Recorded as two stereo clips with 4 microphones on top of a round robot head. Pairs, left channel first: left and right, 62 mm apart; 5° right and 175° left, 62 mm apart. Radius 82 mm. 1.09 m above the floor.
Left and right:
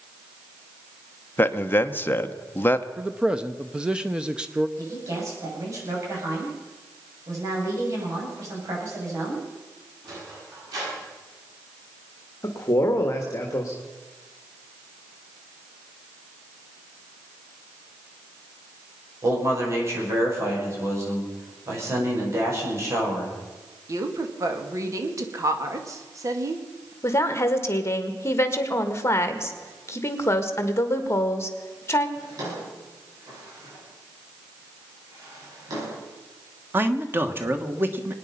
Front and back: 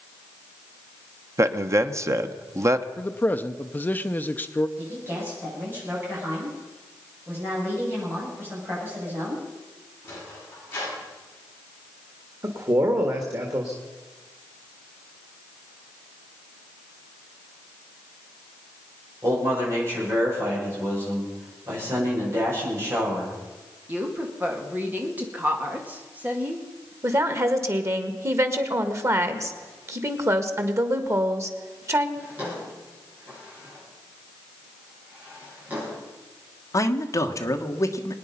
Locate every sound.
1.4 s a man speaking: 140° left, 1.0 m
3.0 s a man speaking: 30° right, 0.7 m
4.8 s a woman speaking: 125° right, 6.5 m
10.0 s a sliding door: 65° right, 9 m
12.4 s a man speaking: 135° left, 1.6 m
19.2 s a man speaking: 130° right, 6 m
23.9 s a woman speaking: 120° right, 2 m
27.0 s a woman speaking: 135° left, 1.8 m
32.2 s a drawer: 115° right, 7.5 m
36.7 s a man speaking: 35° right, 1.3 m